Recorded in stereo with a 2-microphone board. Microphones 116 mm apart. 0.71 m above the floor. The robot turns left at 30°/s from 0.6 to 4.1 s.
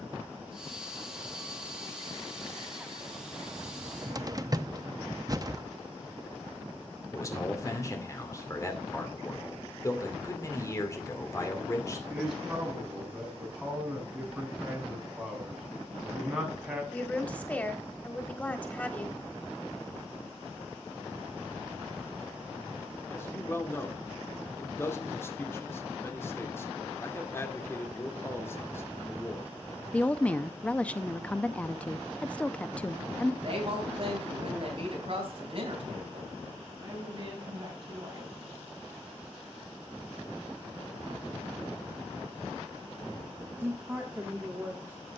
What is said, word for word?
It was an old-fashioned house for that apartment, built a good many years ago by a rich... It is probable that the pollen of different kinds of flowers do not capture... We have room to spare, and would be glad to have you. As you well know, in dozens of speeches in many states, I have advocated your policies in the war. The old man, relishing the recumbent attitude, had still kept to it, and... They won't think when they beat across the dinner table. I will demand come back to life. Depart from me your words.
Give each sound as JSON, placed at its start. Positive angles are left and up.
{"t": 3.6, "sound": "a cupboard door", "side_deg": -40, "distance_m": 0.6}
{"t": 7.1, "sound": "a man speaking", "side_deg": 30, "distance_m": 2.5}
{"t": 12.1, "sound": "a man speaking", "side_deg": -5, "distance_m": 6.0}
{"t": 16.9, "sound": "a woman speaking", "side_deg": 15, "distance_m": 1.6}
{"t": 23.1, "sound": "a man speaking", "side_deg": 20, "distance_m": 1.5}
{"t": 29.9, "sound": "a woman speaking", "side_deg": 10, "distance_m": 0.5}
{"t": 33.4, "sound": "a woman speaking", "side_deg": -50, "distance_m": 4.5}
{"t": 36.8, "sound": "a woman speaking", "side_deg": -35, "distance_m": 6.0}
{"t": 43.6, "sound": "a woman speaking", "side_deg": -20, "distance_m": 1.7}